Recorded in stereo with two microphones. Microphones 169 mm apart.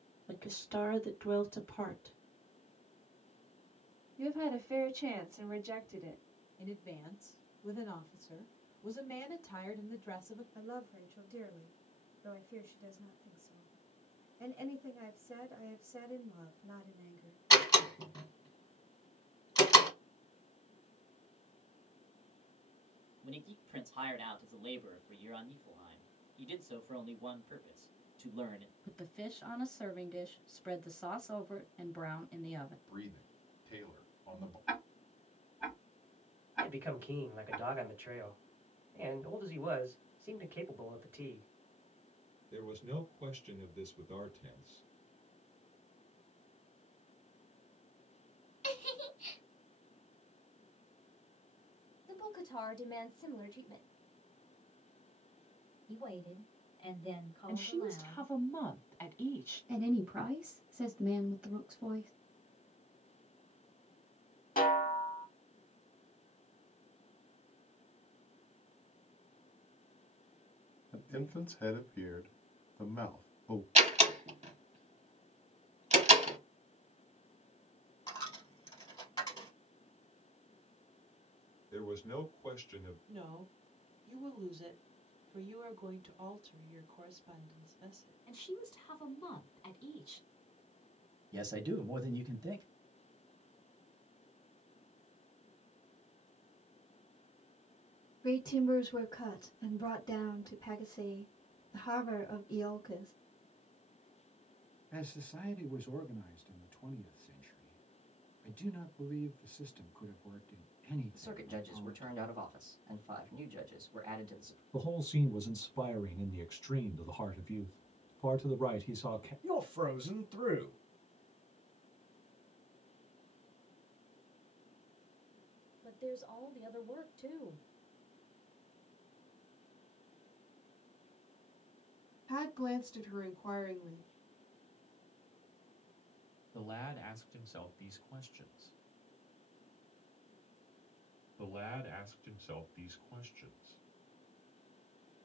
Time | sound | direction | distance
0.3 | a woman speaking | 15° left (ahead or behind) | 1.6 m
4.2 | a woman speaking | 20° right (ahead or behind) | 1.1 m
6.6 | a woman speaking | 15° left (ahead or behind) | 1.1 m
10.6 | a woman speaking | 15° right (ahead or behind) | 1.4 m
17.5 | a door slam | 25° left (ahead or behind) | 1.7 m
23.2 | a man speaking | 40° right (ahead or behind) | 1.3 m
28.8 | a woman speaking | 5° left (ahead or behind) | 0.9 m
32.9 | a man speaking | 30° left (ahead or behind) | 1.2 m
34.7 | ticking | centre (ahead or behind) | 1.6 m
36.6 | a man speaking | 10° right (ahead or behind) | 1.7 m
42.5 | a man speaking | 35° right (ahead or behind) | 2.0 m
48.6 | a giggle | 45° left (ahead or behind) | 0.6 m
52.1 | a woman speaking | 25° left (ahead or behind) | 1.1 m
55.9 | a woman speaking | 35° left (ahead or behind) | 1.6 m
57.5 | a woman speaking | 15° left (ahead or behind) | 1.0 m
59.7 | a woman speaking | 5° right (ahead or behind) | 1.0 m
64.6 | a snare drum | 55° left (ahead or behind) | 0.5 m
70.9 | a man speaking | 10° left (ahead or behind) | 1.2 m
73.8 | a door slam | 40° right (ahead or behind) | 0.9 m
78.1 | a dropped coin | 25° left (ahead or behind) | 1.7 m
81.7 | a man speaking | 20° left (ahead or behind) | 1.8 m
83.1 | a woman speaking | 35° right (ahead or behind) | 1.1 m
88.3 | a woman speaking | 20° left (ahead or behind) | 1.9 m
91.3 | a man speaking | 25° right (ahead or behind) | 1.0 m
98.2 | a woman speaking | 25° left (ahead or behind) | 1.3 m
104.9 | a man speaking | 10° left (ahead or behind) | 1.2 m
111.1 | a man speaking | 30° right (ahead or behind) | 1.2 m
114.7 | a man speaking | 20° left (ahead or behind) | 1.9 m
119.4 | a man speaking | 35° right (ahead or behind) | 1.6 m
125.8 | a woman speaking | 30° left (ahead or behind) | 1.2 m
132.3 | a woman speaking | 25° left (ahead or behind) | 1.9 m
136.5 | a man speaking | 20° left (ahead or behind) | 1.0 m
141.4 | a man speaking | 15° right (ahead or behind) | 1.4 m